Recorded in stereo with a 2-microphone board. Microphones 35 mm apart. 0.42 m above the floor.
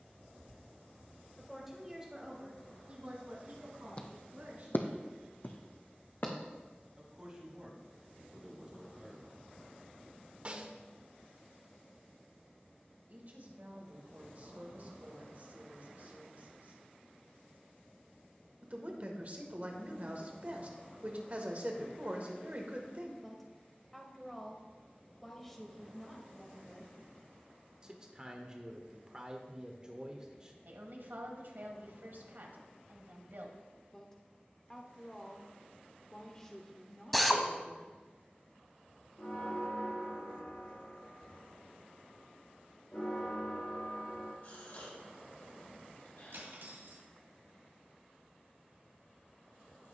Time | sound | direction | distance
1.4 | a woman speaking | 5° left (ahead or behind) | 1.4 m
4.0 | footsteps | 30° left (ahead or behind) | 0.9 m
7.0 | a man speaking | 20° right (ahead or behind) | 3.5 m
10.4 | a snare drum | 35° right (ahead or behind) | 0.8 m
13.1 | a woman speaking | 50° right (ahead or behind) | 2 m
18.6 | a man speaking | 40° right (ahead or behind) | 1.4 m
23.2 | a woman speaking | 5° left (ahead or behind) | 1.5 m
27.8 | a man speaking | 25° right (ahead or behind) | 1.0 m
30.6 | a woman speaking | 65° right (ahead or behind) | 1.8 m
33.9 | a woman speaking | 15° left (ahead or behind) | 0.7 m
37.1 | a drill | 5° left (ahead or behind) | 0.9 m
39.2 | a bell | 45° left (ahead or behind) | 2.0 m
44.4 | a gasp | 65° left (ahead or behind) | 3 m
46.3 | cutlery clinking | 70° right (ahead or behind) | 1.5 m